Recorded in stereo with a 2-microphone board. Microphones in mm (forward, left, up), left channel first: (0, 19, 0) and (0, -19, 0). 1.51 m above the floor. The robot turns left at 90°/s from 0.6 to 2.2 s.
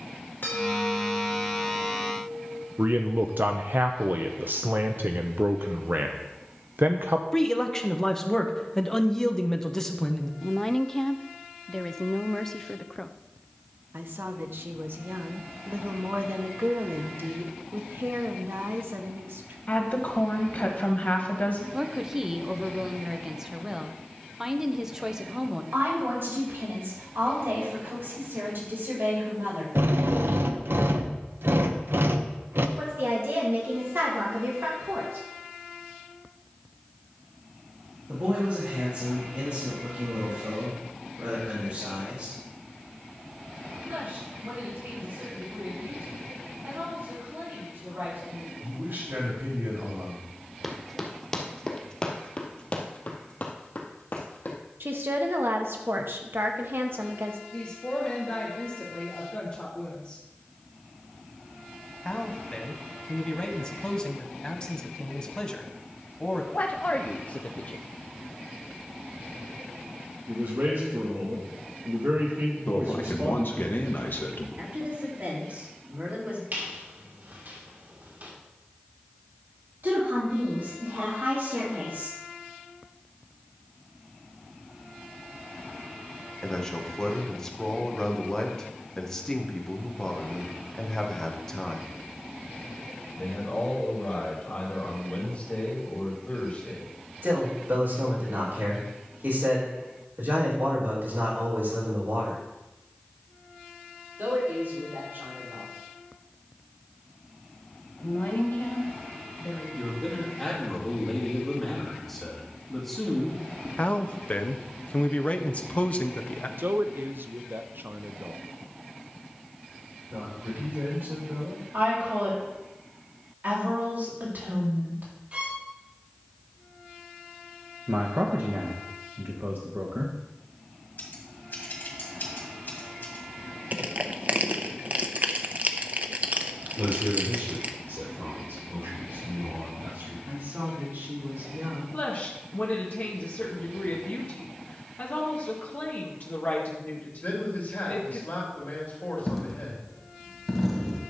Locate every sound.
0.4 s a bell: 55° left, 3 m; by 2.7 s 85° right, 3 m
2.8 s a man speaking: 65° right (ahead or behind), 0.6 m
7.3 s a man speaking: 10° left (ahead or behind), 1.0 m
10.4 s a woman speaking: 10° left (ahead or behind), 0.5 m
13.9 s a woman speaking: 70° right (ahead or behind), 1.0 m
19.7 s a woman speaking: 45° left (ahead or behind), 1.4 m
21.7 s a woman speaking: 15° right (ahead or behind), 0.8 m
25.7 s a woman speaking: 85° right, 3.5 m
29.8 s a drill: 85° right, 0.6 m
32.8 s a woman speaking: 75° right (ahead or behind), 1.9 m
38.1 s a man speaking: 60° right (ahead or behind), 2.5 m
43.9 s a woman speaking: 70° right (ahead or behind), 5 m
48.6 s a man speaking: 70° right (ahead or behind), 4 m
50.6 s running footsteps: 5° left (ahead or behind), 1.6 m; by 54.6 s 55° left (ahead or behind), 2.5 m
54.8 s a woman speaking: 85° right, 1.2 m
57.5 s a woman speaking: 35° left (ahead or behind), 2 m
62.0 s a man speaking: 20° left (ahead or behind), 1.1 m
66.5 s a man speaking: 40° left (ahead or behind), 0.6 m
70.3 s a man speaking: 70° right (ahead or behind), 2 m
72.7 s a man speaking: 65° left (ahead or behind), 1.3 m
74.6 s a woman speaking: 45° right (ahead or behind), 3 m
76.5 s a squeak: 60° right (ahead or behind), 2.5 m
79.8 s a woman speaking: 75° right (ahead or behind), 3.5 m
86.4 s a man speaking: 15° left (ahead or behind), 1.4 m
93.2 s a man speaking: 35° left (ahead or behind), 3 m
97.2 s a man speaking: 70° right (ahead or behind), 4 m
104.2 s a man speaking: 75° right (ahead or behind), 4 m
108.0 s a woman speaking: 80° left, 3 m
109.7 s a man speaking: 10° left (ahead or behind), 2 m
113.8 s a man speaking: 35° left (ahead or behind), 0.7 m
116.6 s a man speaking: 65° right (ahead or behind), 0.6 m
120.1 s a man speaking: 85° right, 5.5 m
121.7 s a woman speaking: 60° right (ahead or behind), 4 m
125.3 s a violin: 35° right (ahead or behind), 1.3 m
127.9 s a man speaking: 65° right (ahead or behind), 1.0 m
131.0 s scissors: 60° left (ahead or behind), 2.0 m
133.7 s crushing: 45° right (ahead or behind), 0.6 m
136.8 s a man speaking: 75° right (ahead or behind), 4.5 m
140.3 s a woman speaking: 70° right (ahead or behind), 3 m
141.9 s a woman speaking: 45° left (ahead or behind), 1.5 m
147.2 s a man speaking: 55° left (ahead or behind), 3.5 m
149.3 s a dropped coin: 5° left (ahead or behind), 1.5 m